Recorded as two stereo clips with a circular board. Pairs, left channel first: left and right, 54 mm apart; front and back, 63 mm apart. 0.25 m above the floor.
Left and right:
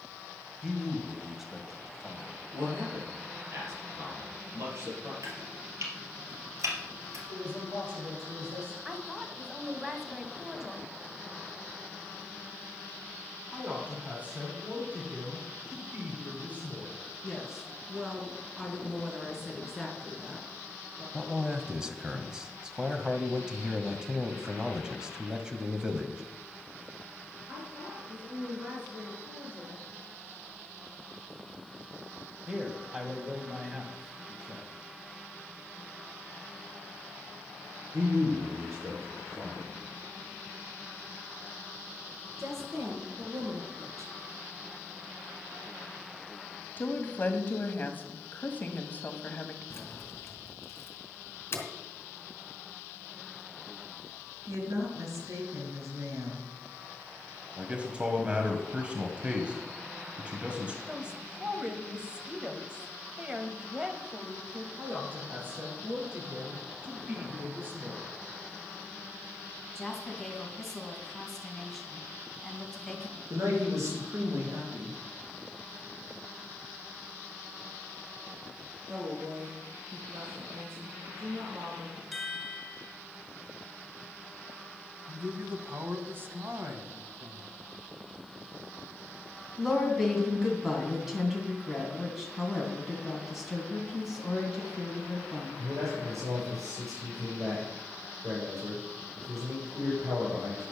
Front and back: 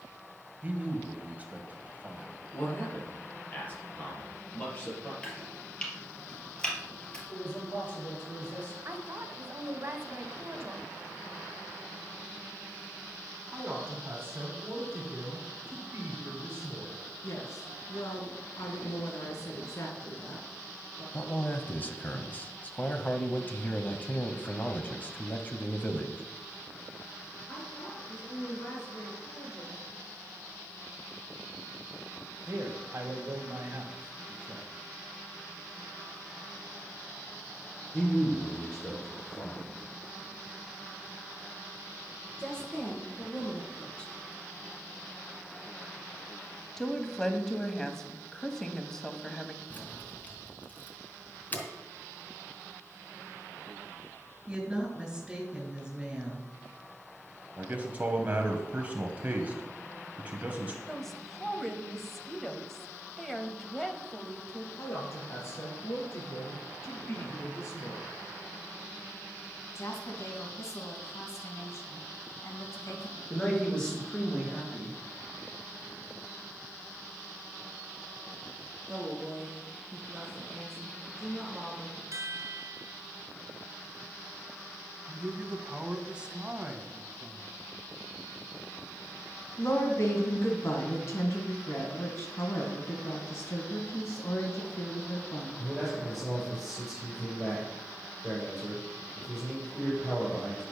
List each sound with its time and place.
0.6 s a man speaking: 170° right, 1.6 m
2.5 s a man speaking: 60° right, 5.5 m
5.2 s chopping: 75° right, 2.5 m
7.3 s a man speaking: 50° right, 6.5 m
8.8 s a woman speaking: 165° right, 1.3 m
13.5 s a man speaking: 140° right, 2 m
17.2 s a woman speaking: 10° right, 3 m
21.1 s a man speaking: 25° right, 1.1 m
27.5 s a woman speaking: 40° right, 5 m
32.5 s a man speaking: 165° right, 1.3 m
37.9 s a man speaking: 65° right, 3.5 m
42.4 s a woman speaking: 75° right, 3.5 m
46.8 s a woman speaking: 75° left, 1.2 m
49.7 s keys jangling: 55° left, 2 m
54.5 s a woman speaking: 100° right, 4.5 m
57.6 s a man speaking: 135° right, 1.1 m
60.9 s a woman speaking: 75° right, 0.9 m
64.8 s a man speaking: 40° right, 4 m
69.7 s a woman speaking: 10° left, 2 m
73.3 s a man speaking: 75° right, 4.5 m
78.9 s a woman speaking: 100° right, 2.5 m
82.1 s a chime: straight behind, 1.7 m
85.1 s a man speaking: 110° right, 1.5 m
89.6 s a woman speaking: 5° right, 2.5 m
95.6 s a man speaking: 90° right, 6 m